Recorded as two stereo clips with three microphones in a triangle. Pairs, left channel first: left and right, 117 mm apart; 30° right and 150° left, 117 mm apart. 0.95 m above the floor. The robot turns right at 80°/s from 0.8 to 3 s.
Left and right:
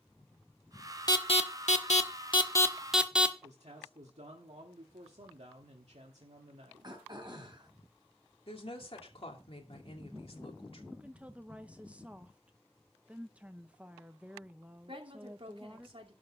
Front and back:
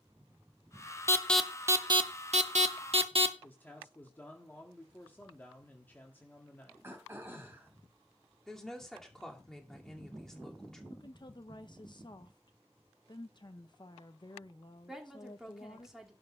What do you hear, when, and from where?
1.1 s an alarm: 35° left, 1.2 m; by 3.3 s 170° right, 1.2 m
3.4 s a man speaking: 105° right, 1.7 m
6.8 s throat clearing: 140° right, 4 m
8.5 s a woman speaking: 55° left, 2.5 m
10.9 s a woman speaking: 20° right, 0.8 m
14.9 s a woman speaking: 125° right, 3 m